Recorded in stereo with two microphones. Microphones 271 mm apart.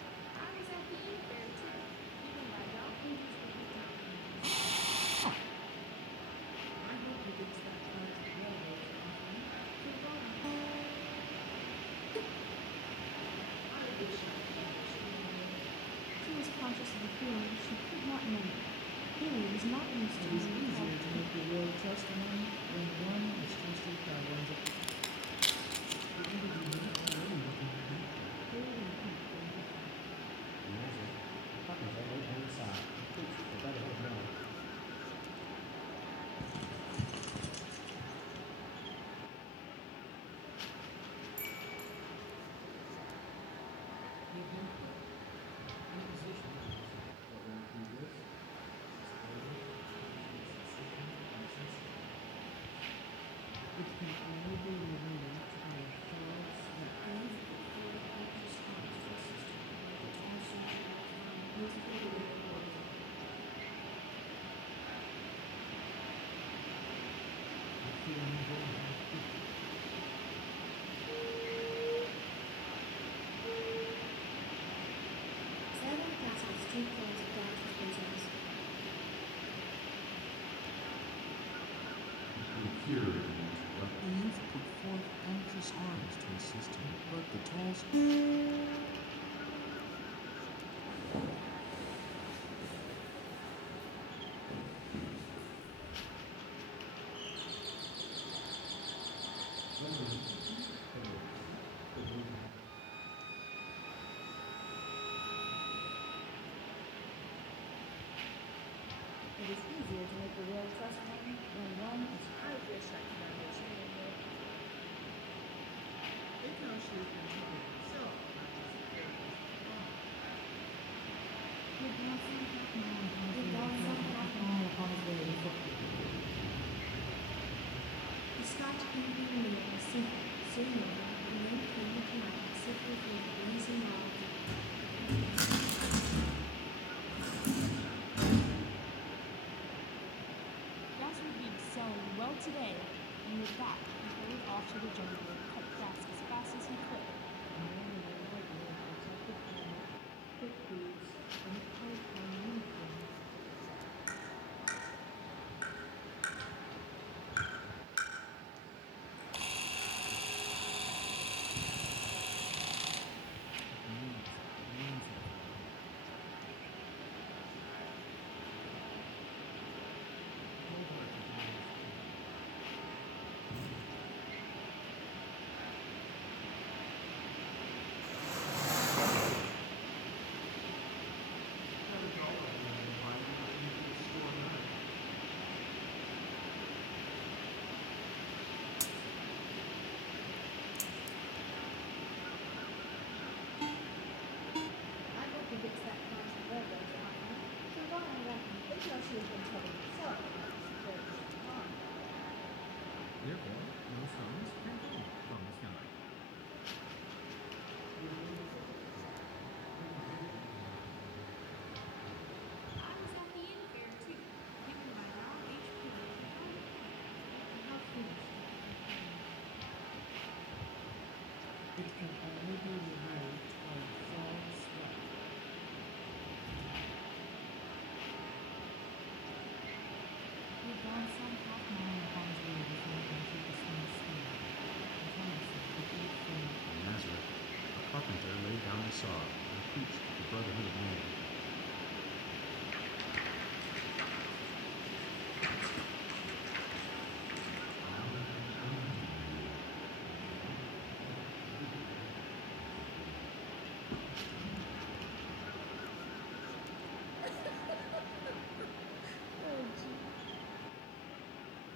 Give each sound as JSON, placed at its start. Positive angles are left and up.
{"t": 0.3, "sound": "a woman speaking", "side_deg": -10, "distance_m": 2.5}
{"t": 3.0, "sound": "a woman speaking", "side_deg": 65, "distance_m": 2.5}
{"t": 4.4, "sound": "a drill", "side_deg": -20, "distance_m": 1.0}
{"t": 6.8, "sound": "a woman speaking", "side_deg": -50, "distance_m": 3.5}
{"t": 10.4, "sound": "a guitar", "side_deg": -15, "distance_m": 1.8}
{"t": 12.2, "sound": "a cowbell", "side_deg": 5, "distance_m": 0.9}
{"t": 13.7, "sound": "a woman speaking", "side_deg": -75, "distance_m": 5.5}
{"t": 16.2, "sound": "a woman speaking", "side_deg": 0, "distance_m": 1.8}
{"t": 20.2, "sound": "a woman speaking", "side_deg": -25, "distance_m": 2.5}
{"t": 24.6, "sound": "a crack", "side_deg": 5, "distance_m": 1.6}
{"t": 26.2, "sound": "a man speaking", "side_deg": 65, "distance_m": 3.5}
{"t": 28.5, "sound": "a woman speaking", "side_deg": -30, "distance_m": 2.0}
{"t": 30.6, "sound": "a man speaking", "side_deg": 10, "distance_m": 4.5}
{"t": 36.4, "sound": "crumpling", "side_deg": 20, "distance_m": 2.0}
{"t": 41.4, "sound": "a chime", "side_deg": 15, "distance_m": 6.0}
{"t": 44.3, "sound": "a man speaking", "side_deg": -65, "distance_m": 3.0}
{"t": 47.3, "sound": "a man speaking", "side_deg": -35, "distance_m": 5.0}
{"t": 53.8, "sound": "a woman speaking", "side_deg": 45, "distance_m": 3.0}
{"t": 57.0, "sound": "a man speaking", "side_deg": -75, "distance_m": 5.5}
{"t": 61.5, "sound": "a woman speaking", "side_deg": -80, "distance_m": 8.0}
{"t": 67.8, "sound": "a man speaking", "side_deg": 35, "distance_m": 1.6}
{"t": 71.1, "sound": "a squeak", "side_deg": 15, "distance_m": 1.4}
{"t": 75.7, "sound": "a woman speaking", "side_deg": -30, "distance_m": 3.5}
{"t": 82.3, "sound": "a man speaking", "side_deg": -65, "distance_m": 6.0}
{"t": 84.0, "sound": "a man speaking", "side_deg": 15, "distance_m": 1.5}
{"t": 87.9, "sound": "a guitar", "side_deg": 65, "distance_m": 3.5}
{"t": 90.9, "sound": "a zipper", "side_deg": -35, "distance_m": 9.0}
{"t": 97.1, "sound": "a doorbell", "side_deg": -65, "distance_m": 4.5}
{"t": 99.7, "sound": "a man speaking", "side_deg": -70, "distance_m": 4.5}
{"t": 102.6, "sound": "a violin", "side_deg": -45, "distance_m": 2.0}
{"t": 109.4, "sound": "a woman speaking", "side_deg": -5, "distance_m": 4.0}
{"t": 112.4, "sound": "a woman speaking", "side_deg": -10, "distance_m": 3.0}
{"t": 116.4, "sound": "a woman speaking", "side_deg": -50, "distance_m": 3.0}
{"t": 121.8, "sound": "a woman speaking", "side_deg": 35, "distance_m": 1.4}
{"t": 123.3, "sound": "a woman speaking", "side_deg": -5, "distance_m": 5.5}
{"t": 125.6, "sound": "an explosion", "side_deg": 60, "distance_m": 3.0}
{"t": 128.4, "sound": "a woman speaking", "side_deg": 55, "distance_m": 3.5}
{"t": 134.5, "sound": "a cupboard door", "side_deg": -65, "distance_m": 6.5}
{"t": 141.0, "sound": "a woman speaking", "side_deg": 25, "distance_m": 1.3}
{"t": 147.6, "sound": "a woman speaking", "side_deg": 15, "distance_m": 3.0}
{"t": 154.1, "sound": "tapping", "side_deg": 15, "distance_m": 3.5}
{"t": 159.3, "sound": "a camera shutter", "side_deg": -20, "distance_m": 1.4}
{"t": 163.7, "sound": "a man speaking", "side_deg": 5, "distance_m": 1.3}
{"t": 170.6, "sound": "a man speaking", "side_deg": 70, "distance_m": 4.0}
{"t": 173.5, "sound": "an explosion", "side_deg": 10, "distance_m": 2.0}
{"t": 178.0, "sound": "a whoosh", "side_deg": -10, "distance_m": 2.5}
{"t": 181.8, "sound": "a man speaking", "side_deg": -80, "distance_m": 5.5}
{"t": 188.8, "sound": "a crack", "side_deg": -10, "distance_m": 1.1}
{"t": 193.6, "sound": "a ringtone", "side_deg": -20, "distance_m": 0.5}
{"t": 195.1, "sound": "a woman speaking", "side_deg": -25, "distance_m": 6.0}
{"t": 198.7, "sound": "a woman speaking", "side_deg": 10, "distance_m": 5.5}
{"t": 203.2, "sound": "a man speaking", "side_deg": 55, "distance_m": 1.6}
{"t": 208.0, "sound": "a man speaking", "side_deg": -55, "distance_m": 8.0}
{"t": 212.8, "sound": "a woman speaking", "side_deg": 70, "distance_m": 3.5}
{"t": 217.5, "sound": "a woman speaking", "side_deg": 65, "distance_m": 3.5}
{"t": 221.8, "sound": "a woman speaking", "side_deg": -25, "distance_m": 2.0}
{"t": 226.1, "sound": "a cupboard door", "side_deg": -40, "distance_m": 1.1}
{"t": 230.6, "sound": "a woman speaking", "side_deg": -20, "distance_m": 1.7}
{"t": 236.7, "sound": "a man speaking", "side_deg": 15, "distance_m": 2.0}
{"t": 242.7, "sound": "a rattle", "side_deg": 40, "distance_m": 3.5}
{"t": 247.8, "sound": "a man speaking", "side_deg": -80, "distance_m": 8.0}
{"t": 253.9, "sound": "a drawer", "side_deg": 65, "distance_m": 4.5}
{"t": 257.2, "sound": "a giggle", "side_deg": -35, "distance_m": 1.2}